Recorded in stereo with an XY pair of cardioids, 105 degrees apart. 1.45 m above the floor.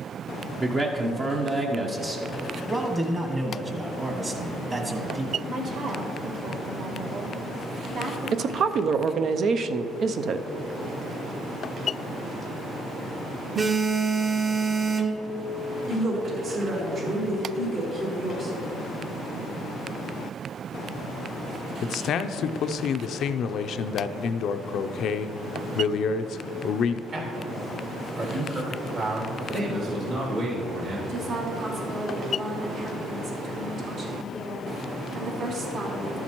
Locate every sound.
0.6 s a man speaking: 35° right, 0.9 m
2.7 s a man speaking: 25° right, 1.6 m
5.5 s a woman speaking: 60° right, 1.8 m
8.3 s a woman speaking: 55° right, 0.6 m
13.6 s a phone buzzing: 30° right, 1.0 m
15.9 s a woman speaking: 60° right, 3.5 m
21.8 s a man speaking: 65° left, 0.5 m
27.1 s a man speaking: 55° right, 3 m
29.5 s a man speaking: 65° right, 3.5 m
31.1 s a woman speaking: 70° right, 3 m